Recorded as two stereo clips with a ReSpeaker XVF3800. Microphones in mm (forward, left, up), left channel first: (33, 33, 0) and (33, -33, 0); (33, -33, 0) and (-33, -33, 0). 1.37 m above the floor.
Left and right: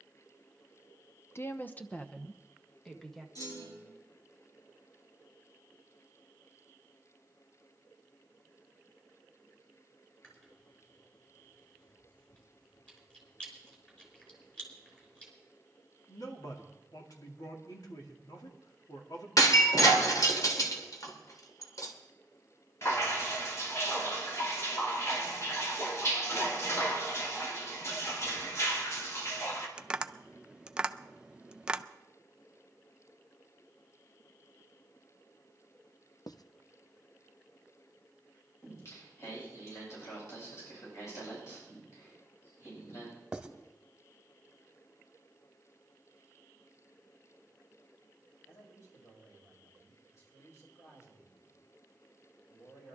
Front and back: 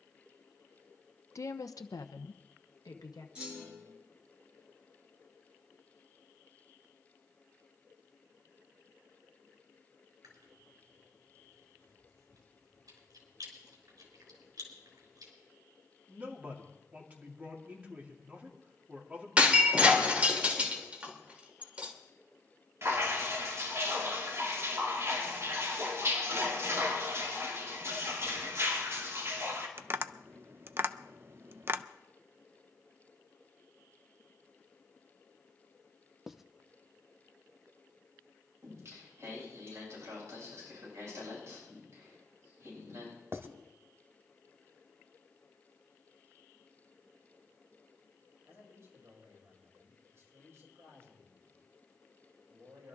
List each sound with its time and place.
1.4 s a woman speaking: 35° left, 0.7 m; by 3.2 s 5° left, 1.7 m
3.4 s a clunk: 105° left, 8.5 m
10.2 s chewing: 165° left, 4.5 m
16.1 s a man speaking: 110° left, 2.5 m
19.4 s breaking glass: 110° left, 1.9 m
22.8 s dripping: 135° left, 2.5 m
29.8 s tapping: 160° right, 0.5 m
36.3 s writing: 95° left, 0.6 m
38.6 s singing: 135° left, 8.5 m
43.3 s writing: 160° right, 1.5 m
48.5 s a man speaking: 130° left, 7 m